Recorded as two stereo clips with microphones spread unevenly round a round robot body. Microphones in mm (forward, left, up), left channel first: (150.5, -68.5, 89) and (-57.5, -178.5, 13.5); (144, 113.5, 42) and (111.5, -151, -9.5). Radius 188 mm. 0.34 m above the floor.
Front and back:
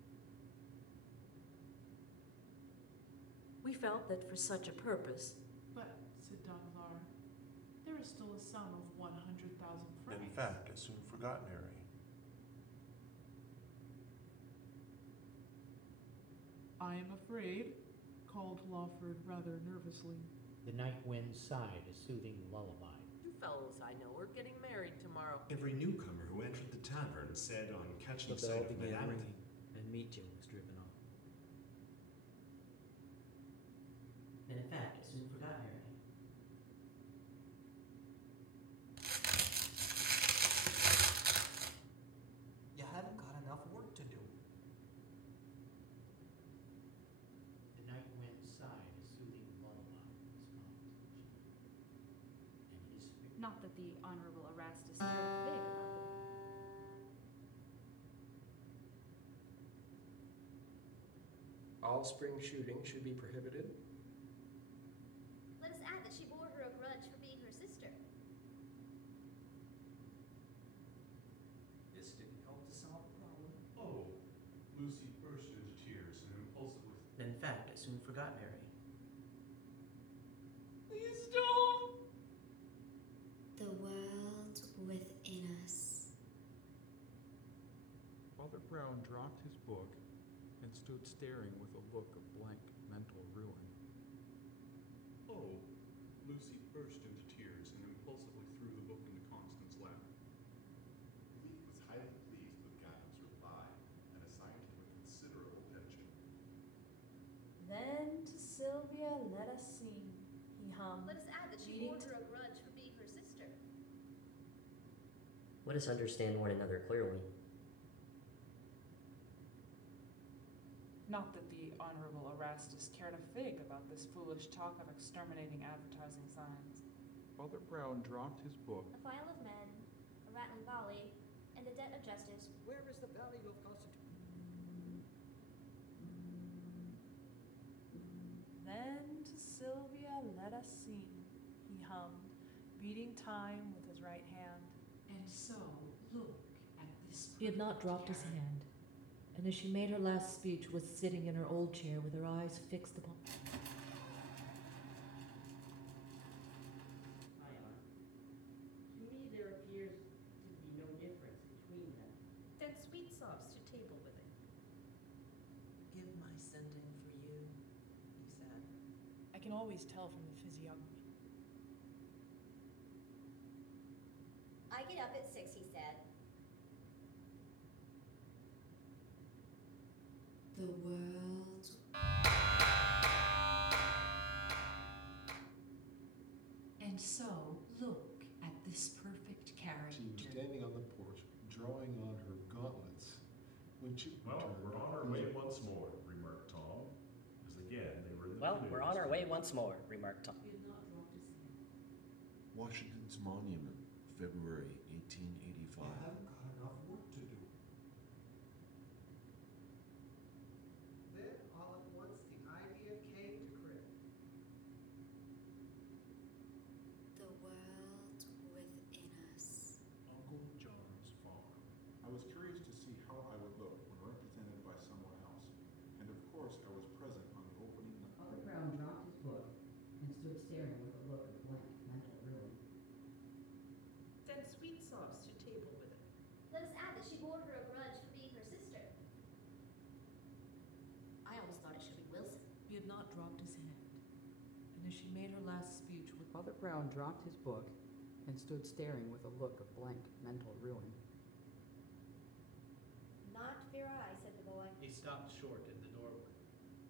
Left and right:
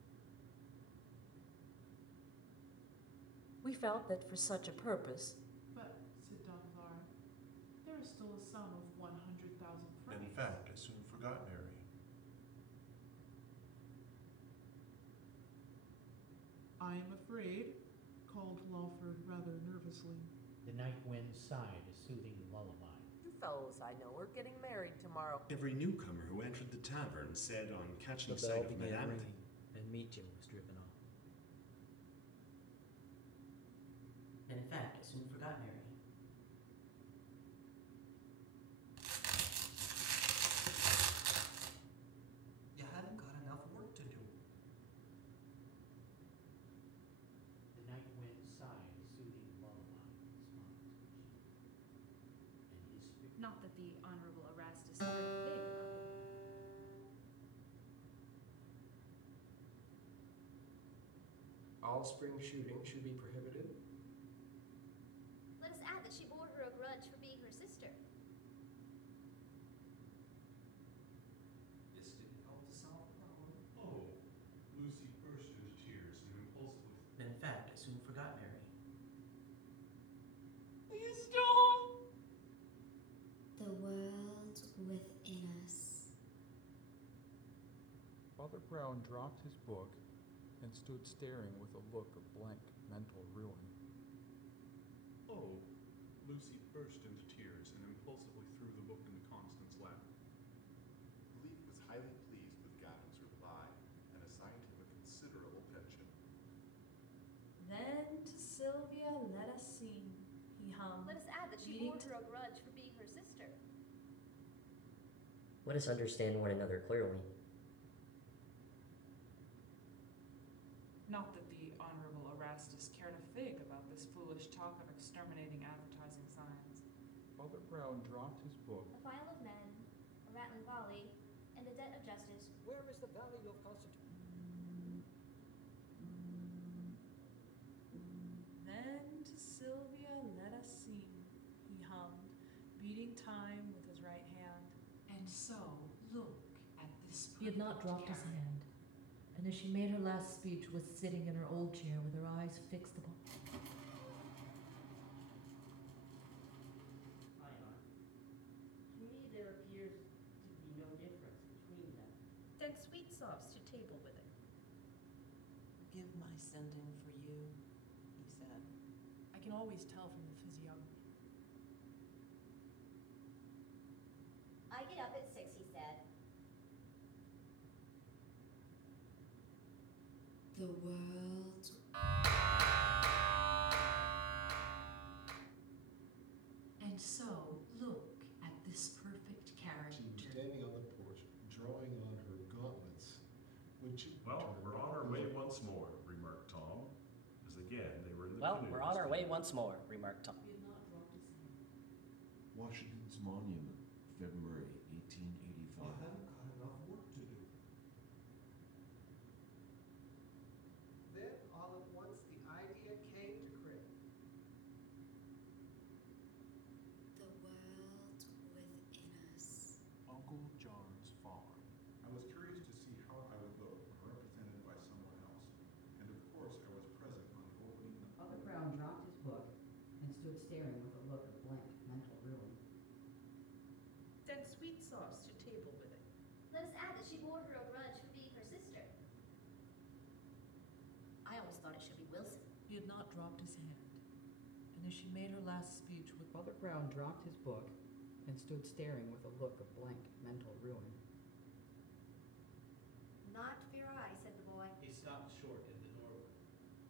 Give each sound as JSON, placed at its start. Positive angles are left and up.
{"t": 3.6, "sound": "a woman speaking", "azimuth_deg": 0, "distance_m": 1.7}
{"t": 5.7, "sound": "a woman speaking", "azimuth_deg": -140, "distance_m": 2.5}
{"t": 10.1, "sound": "a man speaking", "azimuth_deg": -90, "distance_m": 2.0}
{"t": 16.8, "sound": "a woman speaking", "azimuth_deg": -75, "distance_m": 2.5}
{"t": 20.6, "sound": "a man speaking", "azimuth_deg": -135, "distance_m": 1.1}
{"t": 23.2, "sound": "a woman speaking", "azimuth_deg": -5, "distance_m": 1.4}
{"t": 25.5, "sound": "a man speaking", "azimuth_deg": 45, "distance_m": 2.5}
{"t": 28.3, "sound": "a man speaking", "azimuth_deg": 60, "distance_m": 0.9}
{"t": 34.5, "sound": "a man speaking", "azimuth_deg": 100, "distance_m": 5.0}
{"t": 39.0, "sound": "a crack", "azimuth_deg": -120, "distance_m": 1.7}
{"t": 42.7, "sound": "a man speaking", "azimuth_deg": -85, "distance_m": 7.0}
{"t": 47.7, "sound": "a man speaking", "azimuth_deg": 170, "distance_m": 6.0}
{"t": 53.4, "sound": "a woman speaking", "azimuth_deg": -75, "distance_m": 3.5}
{"t": 55.0, "sound": "a guitar", "azimuth_deg": 40, "distance_m": 6.0}
{"t": 61.8, "sound": "a man speaking", "azimuth_deg": -130, "distance_m": 3.0}
{"t": 65.6, "sound": "a woman speaking", "azimuth_deg": 70, "distance_m": 1.3}
{"t": 71.9, "sound": "a man speaking", "azimuth_deg": -120, "distance_m": 10.0}
{"t": 73.8, "sound": "a man speaking", "azimuth_deg": -145, "distance_m": 6.5}
{"t": 77.2, "sound": "a man speaking", "azimuth_deg": -125, "distance_m": 4.5}
{"t": 80.9, "sound": "crying", "azimuth_deg": 15, "distance_m": 1.8}
{"t": 83.6, "sound": "a woman speaking", "azimuth_deg": 165, "distance_m": 1.9}
{"t": 88.4, "sound": "a man speaking", "azimuth_deg": 5, "distance_m": 1.1}
{"t": 95.3, "sound": "a man speaking", "azimuth_deg": 70, "distance_m": 1.4}
{"t": 101.3, "sound": "a man speaking", "azimuth_deg": 60, "distance_m": 4.5}
{"t": 107.6, "sound": "a woman speaking", "azimuth_deg": 120, "distance_m": 1.9}
{"t": 111.0, "sound": "a woman speaking", "azimuth_deg": -5, "distance_m": 3.0}
{"t": 115.7, "sound": "a man speaking", "azimuth_deg": 45, "distance_m": 1.1}
{"t": 121.1, "sound": "a woman speaking", "azimuth_deg": -90, "distance_m": 3.0}
{"t": 127.4, "sound": "a man speaking", "azimuth_deg": -110, "distance_m": 1.4}
{"t": 128.9, "sound": "a woman speaking", "azimuth_deg": 155, "distance_m": 1.6}
{"t": 132.6, "sound": "a man speaking", "azimuth_deg": 20, "distance_m": 1.4}
{"t": 134.1, "sound": "a phone buzzing", "azimuth_deg": -20, "distance_m": 3.5}
{"t": 138.6, "sound": "a woman speaking", "azimuth_deg": -65, "distance_m": 2.5}
{"t": 145.1, "sound": "a woman speaking", "azimuth_deg": 80, "distance_m": 4.0}
{"t": 147.4, "sound": "a woman speaking", "azimuth_deg": -125, "distance_m": 1.3}
{"t": 153.2, "sound": "a squeak", "azimuth_deg": -140, "distance_m": 1.0}
{"t": 157.4, "sound": "a man speaking", "azimuth_deg": 145, "distance_m": 7.0}
{"t": 162.6, "sound": "a woman speaking", "azimuth_deg": 45, "distance_m": 1.8}
{"t": 165.8, "sound": "a woman speaking", "azimuth_deg": 15, "distance_m": 2.5}
{"t": 169.3, "sound": "a woman speaking", "azimuth_deg": -105, "distance_m": 1.6}
{"t": 174.7, "sound": "a woman speaking", "azimuth_deg": 180, "distance_m": 2.5}
{"t": 180.5, "sound": "a woman speaking", "azimuth_deg": 135, "distance_m": 9.0}
{"t": 181.9, "sound": "a clap", "azimuth_deg": -110, "distance_m": 3.5}
{"t": 186.8, "sound": "a woman speaking", "azimuth_deg": -105, "distance_m": 5.0}
{"t": 189.9, "sound": "a man speaking", "azimuth_deg": -75, "distance_m": 5.0}
{"t": 194.2, "sound": "a man speaking", "azimuth_deg": 60, "distance_m": 4.5}
{"t": 198.4, "sound": "a man speaking", "azimuth_deg": -35, "distance_m": 1.8}
{"t": 200.4, "sound": "a woman speaking", "azimuth_deg": 150, "distance_m": 8.0}
{"t": 202.5, "sound": "a man speaking", "azimuth_deg": -150, "distance_m": 1.9}
{"t": 205.8, "sound": "a man speaking", "azimuth_deg": 170, "distance_m": 9.0}
{"t": 211.1, "sound": "a woman speaking", "azimuth_deg": 70, "distance_m": 5.5}
{"t": 217.2, "sound": "a woman speaking", "azimuth_deg": -75, "distance_m": 5.5}
{"t": 220.1, "sound": "a man speaking", "azimuth_deg": 0, "distance_m": 2.5}
{"t": 222.0, "sound": "a man speaking", "azimuth_deg": -85, "distance_m": 6.5}
{"t": 228.2, "sound": "a man speaking", "azimuth_deg": 80, "distance_m": 5.0}
{"t": 234.3, "sound": "a woman speaking", "azimuth_deg": 40, "distance_m": 3.5}
{"t": 236.5, "sound": "a woman speaking", "azimuth_deg": 135, "distance_m": 5.5}
{"t": 241.2, "sound": "a woman speaking", "azimuth_deg": 50, "distance_m": 3.5}
{"t": 242.7, "sound": "a woman speaking", "azimuth_deg": 45, "distance_m": 1.8}
{"t": 246.3, "sound": "a man speaking", "azimuth_deg": 130, "distance_m": 1.1}
{"t": 253.2, "sound": "a woman speaking", "azimuth_deg": 105, "distance_m": 2.0}
{"t": 254.8, "sound": "a man speaking", "azimuth_deg": -145, "distance_m": 5.0}